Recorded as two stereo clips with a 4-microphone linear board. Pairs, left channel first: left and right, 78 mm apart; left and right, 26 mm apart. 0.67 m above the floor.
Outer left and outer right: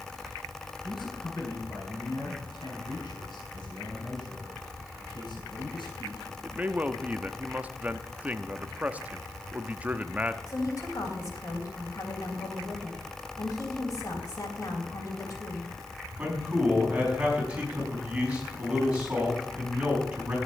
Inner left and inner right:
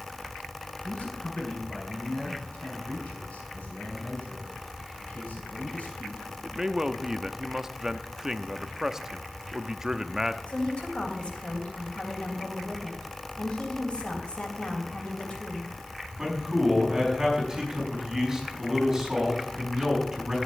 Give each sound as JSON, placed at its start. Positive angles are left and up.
{"t": 0.8, "sound": "a man speaking", "side_deg": 80, "distance_m": 5.0}
{"t": 6.4, "sound": "a man speaking", "side_deg": -20, "distance_m": 0.6}
{"t": 10.5, "sound": "a woman speaking", "side_deg": 55, "distance_m": 3.0}
{"t": 16.2, "sound": "a man speaking", "side_deg": -15, "distance_m": 5.0}